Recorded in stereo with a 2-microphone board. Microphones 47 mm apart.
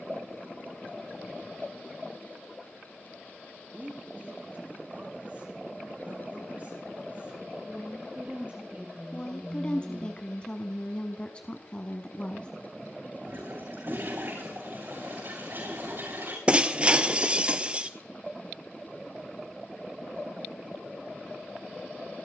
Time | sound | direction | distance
3.7 | a woman speaking | 40° right (ahead or behind) | 6 m
7.7 | a woman speaking | 25° right (ahead or behind) | 5.5 m
9.1 | a woman speaking | 25° left (ahead or behind) | 1.2 m
13.2 | a toilet flushing | 60° right (ahead or behind) | 8.5 m
16.5 | breaking glass | 25° right (ahead or behind) | 0.8 m